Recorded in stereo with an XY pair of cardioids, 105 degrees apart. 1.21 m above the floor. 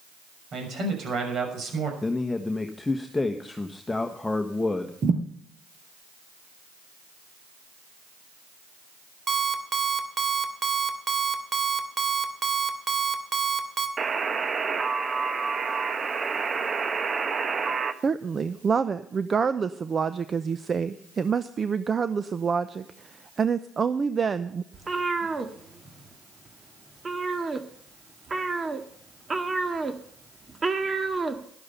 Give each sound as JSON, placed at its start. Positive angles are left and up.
{"t": 0.5, "sound": "a man speaking", "azimuth_deg": -55, "distance_m": 6.5}
{"t": 2.0, "sound": "a man speaking", "azimuth_deg": 15, "distance_m": 1.2}
{"t": 5.0, "sound": "a thud", "azimuth_deg": -45, "distance_m": 4.5}
{"t": 9.3, "sound": "an alarm clock", "azimuth_deg": -35, "distance_m": 2.5}
{"t": 14.0, "sound": "a buzzer", "azimuth_deg": -35, "distance_m": 1.1}
{"t": 18.0, "sound": "a woman speaking", "azimuth_deg": -35, "distance_m": 0.7}
{"t": 24.7, "sound": "a cat meowing", "azimuth_deg": -30, "distance_m": 1.5}